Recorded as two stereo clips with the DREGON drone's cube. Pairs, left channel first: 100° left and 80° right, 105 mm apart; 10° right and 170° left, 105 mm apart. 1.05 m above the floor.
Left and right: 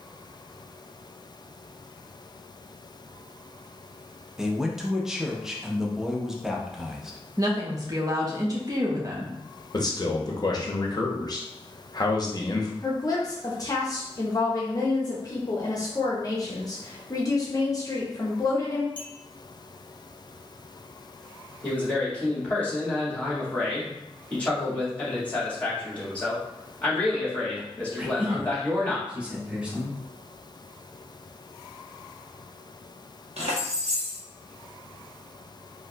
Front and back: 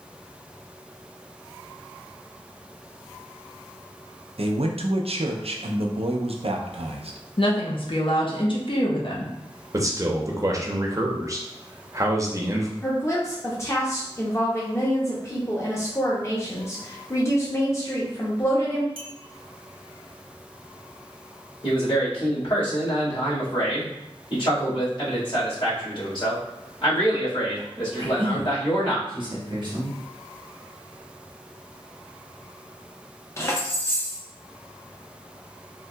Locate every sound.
4.4 s a man speaking: 165° right, 0.5 m
7.4 s a woman speaking: 35° right, 0.7 m
9.7 s a man speaking: 125° left, 0.6 m
12.8 s a woman speaking: 50° left, 0.7 m
19.0 s a clink: 140° left, 0.7 m
21.6 s a man speaking: 25° left, 1.7 m
28.0 s a man speaking: 155° right, 1.1 m
33.4 s keys jangling: 75° right, 0.8 m